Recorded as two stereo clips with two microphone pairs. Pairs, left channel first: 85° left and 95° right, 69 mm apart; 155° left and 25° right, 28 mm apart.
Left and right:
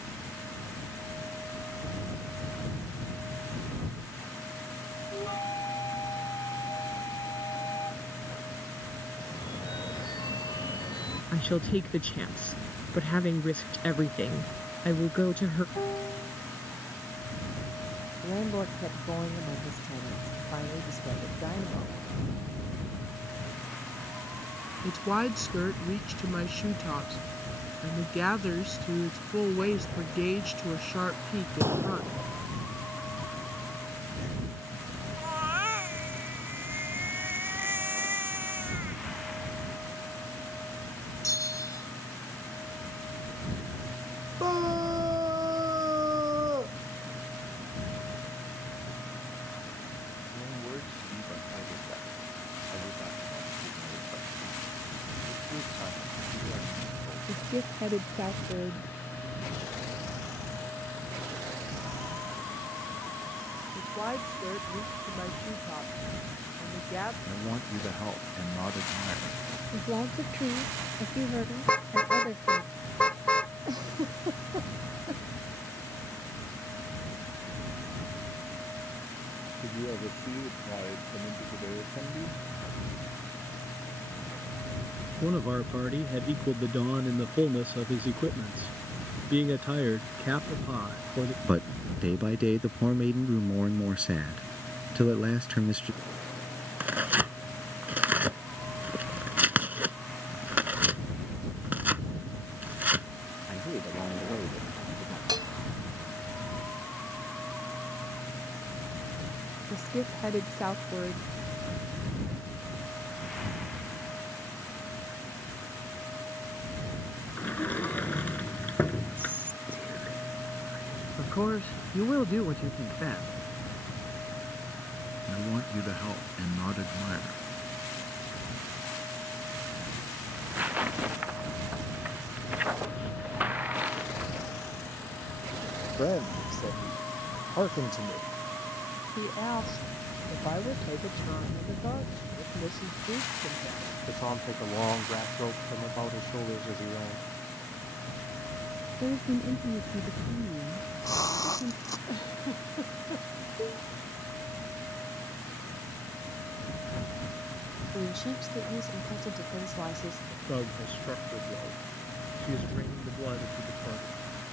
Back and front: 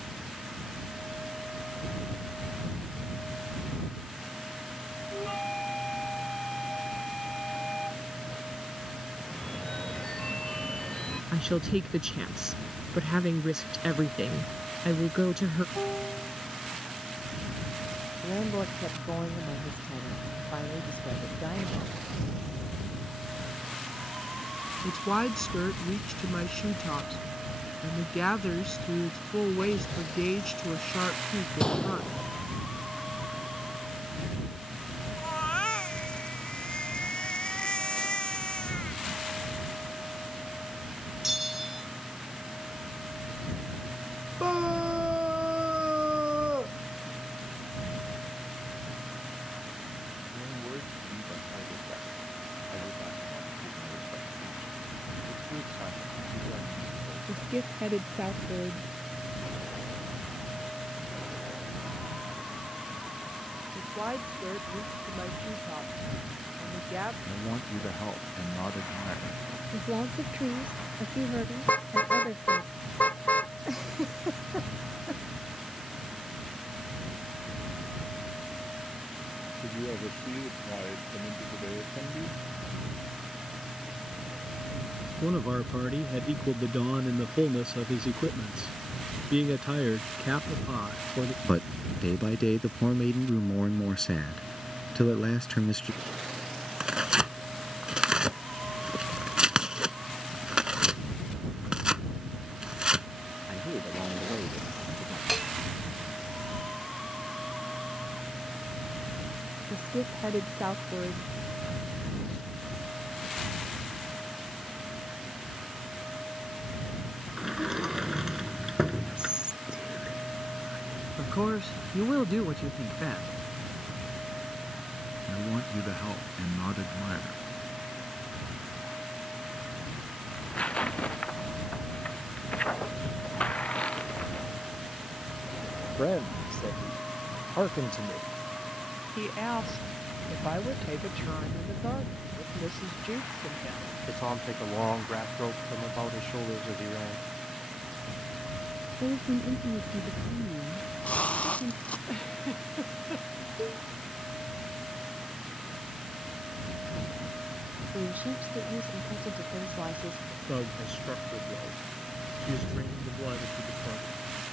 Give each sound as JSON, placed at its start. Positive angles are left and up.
{"t": 5.1, "sound": "a flute", "azimuth_deg": 80}
{"t": 9.1, "sound": "a phone ringing", "azimuth_deg": 95}
{"t": 11.3, "sound": "a woman speaking", "azimuth_deg": 35}
{"t": 15.8, "sound": "a piano", "azimuth_deg": 105}
{"t": 18.2, "sound": "a woman speaking", "azimuth_deg": 130}
{"t": 24.8, "sound": "a woman speaking", "azimuth_deg": 175}
{"t": 31.6, "sound": "a gunshot", "azimuth_deg": -145}
{"t": 35.2, "sound": "a baby crying", "azimuth_deg": -150}
{"t": 41.2, "sound": "a bell", "azimuth_deg": 55}
{"t": 44.4, "sound": "a scream", "azimuth_deg": -70}
{"t": 50.3, "sound": "a man speaking", "azimuth_deg": 0}
{"t": 57.3, "sound": "a woman speaking", "azimuth_deg": -50}
{"t": 63.8, "sound": "a woman speaking", "azimuth_deg": 10}
{"t": 67.2, "sound": "a man speaking", "azimuth_deg": 170}
{"t": 69.7, "sound": "a woman speaking", "azimuth_deg": -20}
{"t": 71.6, "sound": "a car horn", "azimuth_deg": 160}
{"t": 73.7, "sound": "a giggle", "azimuth_deg": -100}
{"t": 79.6, "sound": "a man speaking", "azimuth_deg": 125}
{"t": 85.2, "sound": "a man speaking", "azimuth_deg": -45}
{"t": 91.4, "sound": "a man speaking", "azimuth_deg": -155}
{"t": 96.8, "sound": "tearing paper", "azimuth_deg": -55}
{"t": 103.5, "sound": "a man speaking", "azimuth_deg": 15}
{"t": 105.3, "sound": "a bell", "azimuth_deg": -110}
{"t": 109.7, "sound": "a woman speaking", "azimuth_deg": -5}
{"t": 117.4, "sound": "a sliding door", "azimuth_deg": 40}
{"t": 119.2, "sound": "whispering", "azimuth_deg": -45}
{"t": 121.2, "sound": "a man speaking", "azimuth_deg": 75}
{"t": 125.3, "sound": "a man speaking", "azimuth_deg": 155}
{"t": 130.3, "sound": "tearing paper", "azimuth_deg": -160}
{"t": 136.0, "sound": "a man speaking", "azimuth_deg": 105}
{"t": 139.2, "sound": "a woman speaking", "azimuth_deg": 75}
{"t": 144.1, "sound": "a man speaking", "azimuth_deg": 100}
{"t": 149.0, "sound": "a woman speaking", "azimuth_deg": -20}
{"t": 150.7, "sound": "a splash", "azimuth_deg": 125}
{"t": 152.1, "sound": "a giggle", "azimuth_deg": 90}
{"t": 153.6, "sound": "a cowbell", "azimuth_deg": 20}
{"t": 157.9, "sound": "a woman speaking", "azimuth_deg": -10}
{"t": 160.3, "sound": "a man speaking", "azimuth_deg": 35}